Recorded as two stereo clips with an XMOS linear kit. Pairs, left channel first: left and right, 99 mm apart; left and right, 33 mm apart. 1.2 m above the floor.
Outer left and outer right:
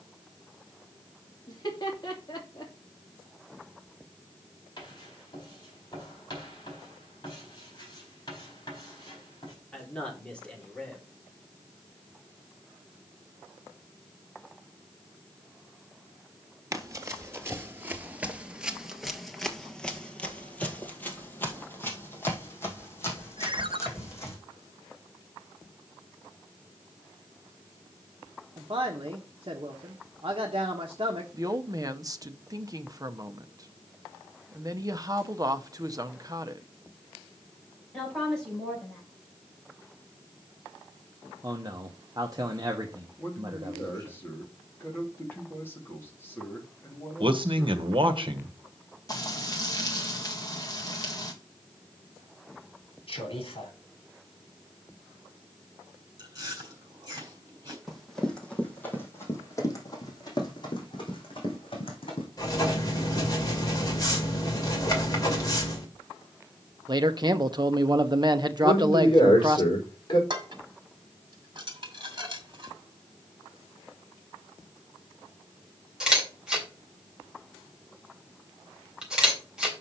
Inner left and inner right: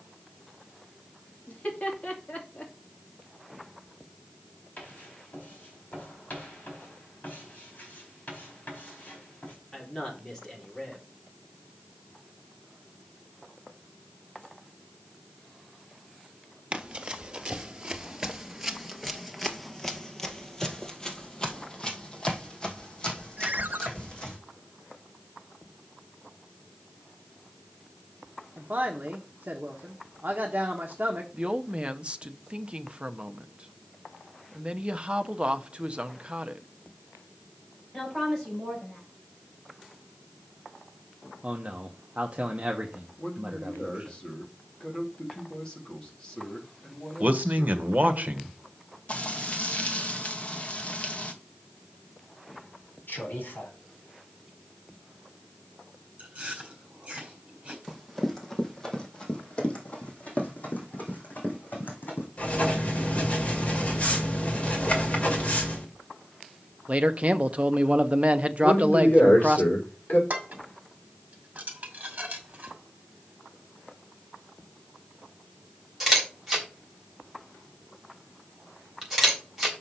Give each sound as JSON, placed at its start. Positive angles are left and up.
{"t": 1.5, "sound": "laughter", "side_deg": 45, "distance_m": 3.0}
{"t": 4.8, "sound": "writing", "side_deg": 45, "distance_m": 4.5}
{"t": 9.7, "sound": "a man speaking", "side_deg": 10, "distance_m": 3.5}
{"t": 16.7, "sound": "running footsteps", "side_deg": -30, "distance_m": 1.5}
{"t": 23.4, "sound": "a ringtone", "side_deg": -55, "distance_m": 0.8}
{"t": 28.6, "sound": "a man speaking", "side_deg": -55, "distance_m": 1.2}
{"t": 31.3, "sound": "a woman speaking", "side_deg": -35, "distance_m": 0.8}
{"t": 37.9, "sound": "a woman speaking", "side_deg": 10, "distance_m": 4.5}
{"t": 41.4, "sound": "a man speaking", "side_deg": -40, "distance_m": 1.0}
{"t": 43.2, "sound": "a man speaking", "side_deg": 20, "distance_m": 2.5}
{"t": 47.2, "sound": "a man speaking", "side_deg": -55, "distance_m": 1.2}
{"t": 49.1, "sound": "frying", "side_deg": 40, "distance_m": 1.7}
{"t": 53.1, "sound": "a man speaking", "side_deg": 65, "distance_m": 4.5}
{"t": 56.2, "sound": "chewing", "side_deg": -40, "distance_m": 3.5}
{"t": 57.9, "sound": "running footsteps", "side_deg": 0, "distance_m": 3.0}
{"t": 62.4, "sound": "writing", "side_deg": 40, "distance_m": 2.5}
{"t": 66.9, "sound": "a man speaking", "side_deg": -45, "distance_m": 0.8}
{"t": 68.6, "sound": "a man speaking", "side_deg": 50, "distance_m": 4.5}
{"t": 70.3, "sound": "dishes clattering", "side_deg": -50, "distance_m": 2.5}
{"t": 76.0, "sound": "a camera shutter", "side_deg": -5, "distance_m": 3.5}